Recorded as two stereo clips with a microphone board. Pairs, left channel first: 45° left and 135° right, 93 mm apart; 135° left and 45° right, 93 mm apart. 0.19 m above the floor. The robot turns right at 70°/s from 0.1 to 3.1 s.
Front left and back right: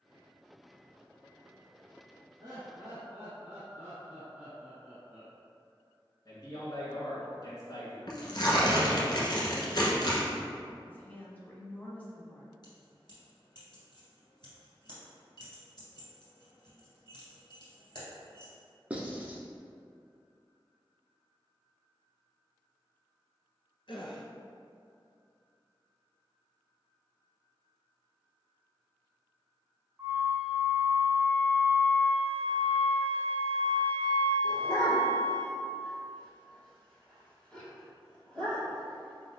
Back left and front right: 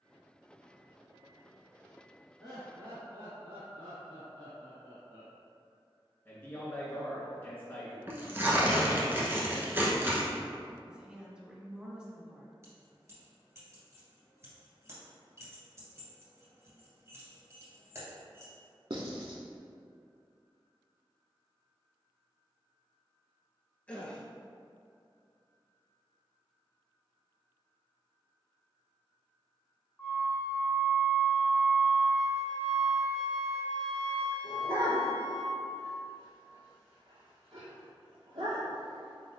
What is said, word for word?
And be on thy guard against thy bosom. The ants were enormously large. Ugh.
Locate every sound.
2.4 s laughter: 130° right, 1.7 m; by 5.3 s 80° right, 1.7 m
6.2 s a man speaking: 75° left, 1.8 m
8.1 s tearing paper: 20° left, 1.0 m
10.8 s a woman speaking: 20° left, 1.0 m
12.6 s keys jangling: 10° left, 1.8 m
18.9 s writing: 65° right, 0.8 m
23.9 s a gasp: 60° left, 0.8 m
30.0 s a flute: straight behind, 1.7 m
34.4 s a dog barking: 35° right, 1.7 m